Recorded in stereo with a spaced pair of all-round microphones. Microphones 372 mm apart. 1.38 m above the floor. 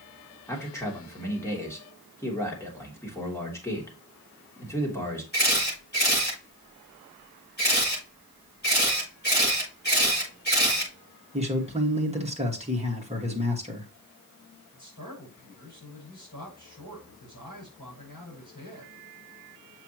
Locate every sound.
0.5 s a man speaking: 5° left (ahead or behind), 3 m
5.3 s a camera shutter: 25° left (ahead or behind), 6.5 m
11.3 s a man speaking: 15° right (ahead or behind), 1.8 m
14.7 s a man speaking: 55° left (ahead or behind), 6 m